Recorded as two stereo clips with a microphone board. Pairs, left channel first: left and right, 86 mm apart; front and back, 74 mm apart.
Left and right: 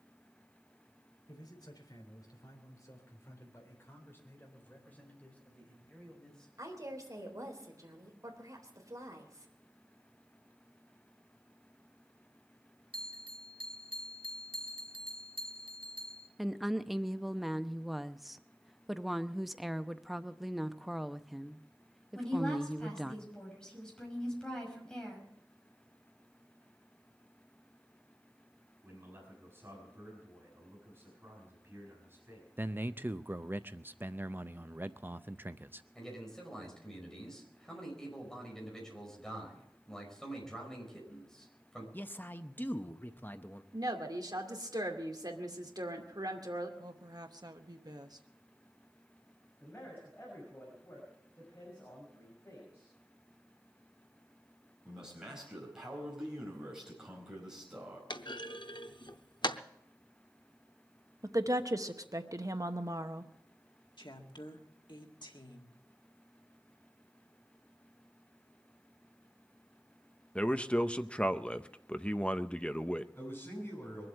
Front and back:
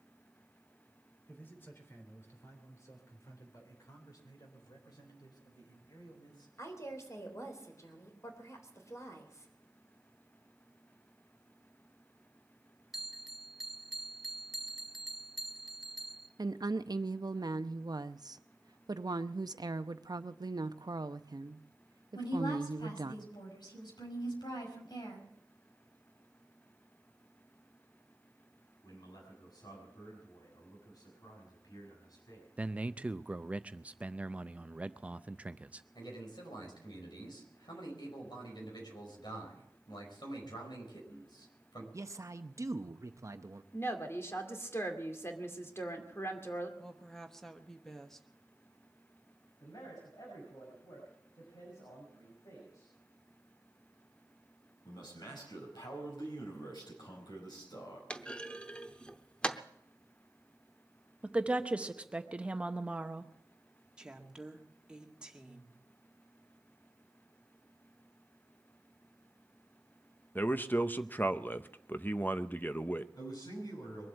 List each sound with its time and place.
1.3 s a man speaking: 65° left, 3.5 m; by 6.5 s 10° left, 5 m
6.6 s a woman speaking: 45° right, 3.5 m
12.9 s a bell: 95° right, 1.1 m
16.4 s a woman speaking: straight behind, 0.6 m
22.1 s a woman speaking: 10° left, 6 m
28.8 s a man speaking: 30° right, 5.5 m
32.6 s a man speaking: 125° right, 0.5 m
36.0 s a man speaking: 5° left, 5 m
41.9 s a man speaking: 150° left, 0.7 m
43.7 s a woman speaking: 55° right, 2.5 m
46.8 s a woman speaking: 85° right, 1.1 m
49.6 s a man speaking: 25° left, 6.5 m
54.9 s a man speaking: 10° right, 4.5 m
58.1 s a clunk: 75° left, 0.7 m
61.2 s a woman speaking: 115° right, 1.0 m
64.0 s a woman speaking: 105° left, 1.9 m
70.3 s a man speaking: 25° left, 0.6 m
73.2 s a man speaking: 25° left, 9 m